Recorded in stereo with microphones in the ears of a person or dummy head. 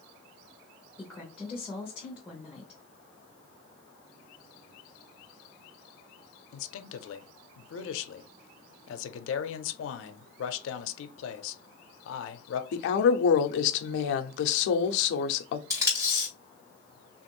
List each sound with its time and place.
1.0 s a woman speaking: 5° right (ahead or behind), 0.8 m
6.5 s a man speaking: 75° left (ahead or behind), 0.6 m
12.7 s a woman speaking: 70° left (ahead or behind), 0.5 m
15.7 s tape being pulled: 15° right (ahead or behind), 1.2 m